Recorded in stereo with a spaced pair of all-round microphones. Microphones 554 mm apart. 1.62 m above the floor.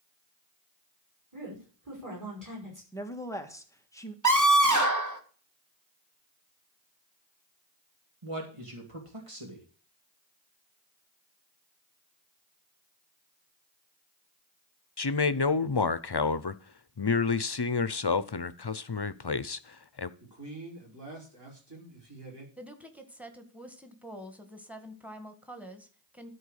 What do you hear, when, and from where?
1.3 s a woman speaking: 35° right (ahead or behind), 5 m
2.9 s a woman speaking: 5° left (ahead or behind), 1.7 m
4.2 s a scream: 30° right (ahead or behind), 1.8 m
8.2 s a man speaking: 70° right (ahead or behind), 2.5 m
15.0 s a man speaking: 45° left (ahead or behind), 0.7 m
20.2 s a man speaking: 45° right (ahead or behind), 5 m
22.6 s a woman speaking: centre (ahead or behind), 1.7 m